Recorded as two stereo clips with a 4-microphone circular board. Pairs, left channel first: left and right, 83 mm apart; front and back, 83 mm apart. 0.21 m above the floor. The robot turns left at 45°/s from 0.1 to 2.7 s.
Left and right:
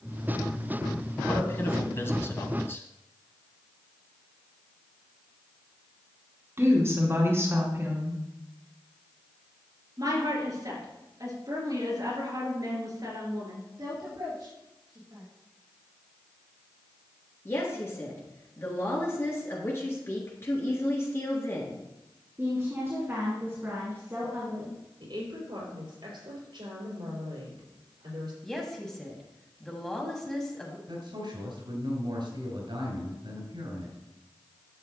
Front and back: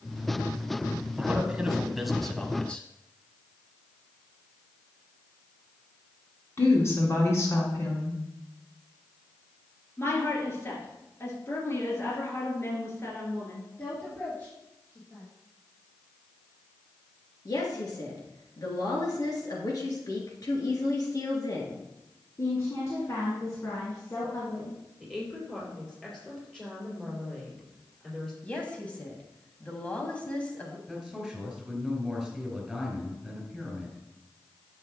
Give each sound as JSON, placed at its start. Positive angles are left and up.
{"t": 1.2, "sound": "a man speaking", "azimuth_deg": 130, "distance_m": 1.1}
{"t": 6.6, "sound": "a woman speaking", "azimuth_deg": -45, "distance_m": 2.5}
{"t": 10.0, "sound": "a woman speaking", "azimuth_deg": -55, "distance_m": 3.0}
{"t": 13.8, "sound": "a woman speaking", "azimuth_deg": -65, "distance_m": 3.5}
{"t": 17.4, "sound": "a woman speaking", "azimuth_deg": 35, "distance_m": 2.5}
{"t": 22.4, "sound": "a woman speaking", "azimuth_deg": -40, "distance_m": 2.0}
{"t": 25.0, "sound": "a woman speaking", "azimuth_deg": -80, "distance_m": 4.0}
{"t": 28.4, "sound": "a woman speaking", "azimuth_deg": 20, "distance_m": 1.5}
{"t": 30.9, "sound": "a man speaking", "azimuth_deg": -90, "distance_m": 4.5}